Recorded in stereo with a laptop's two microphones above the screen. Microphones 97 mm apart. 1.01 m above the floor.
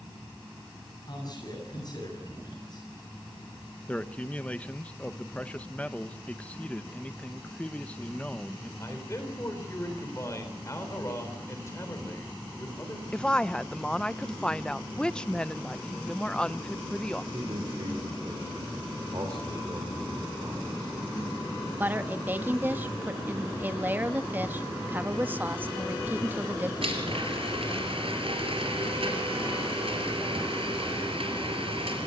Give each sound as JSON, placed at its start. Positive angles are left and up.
{"t": 1.1, "sound": "a man speaking", "side_deg": 45, "distance_m": 8.5}
{"t": 3.9, "sound": "a man speaking", "side_deg": 15, "distance_m": 0.7}
{"t": 8.8, "sound": "a man speaking", "side_deg": 30, "distance_m": 3.5}
{"t": 13.1, "sound": "a woman speaking", "side_deg": 10, "distance_m": 0.6}
{"t": 17.3, "sound": "a man speaking", "side_deg": -45, "distance_m": 3.0}
{"t": 21.8, "sound": "a woman speaking", "side_deg": -20, "distance_m": 1.7}
{"t": 26.8, "sound": "a blender", "side_deg": -70, "distance_m": 3.5}